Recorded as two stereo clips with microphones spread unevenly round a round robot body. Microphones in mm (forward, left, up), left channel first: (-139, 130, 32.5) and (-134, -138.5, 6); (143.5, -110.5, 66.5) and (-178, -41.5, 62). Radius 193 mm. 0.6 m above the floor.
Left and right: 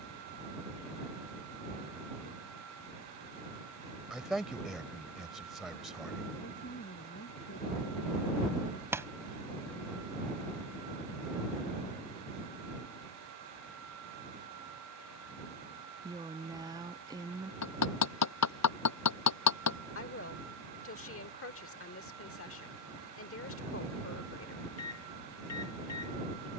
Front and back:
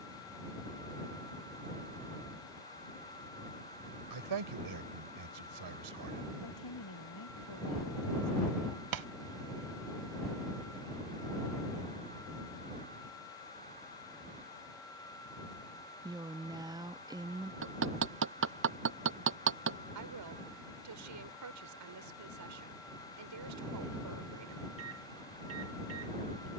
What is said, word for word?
I thank you, Ayrton, answered Cyrus Harding. You're now in the... I will, till she encroaches on this concession, and dares to call her a freedom.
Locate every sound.
4.1 s a man speaking: 175° right
6.4 s a woman speaking: 30° left
8.9 s a pop: 170° right
16.0 s a woman speaking: 130° right
17.6 s hammering: 110° left
19.9 s a woman speaking: 130° left
24.8 s a microwave: 115° left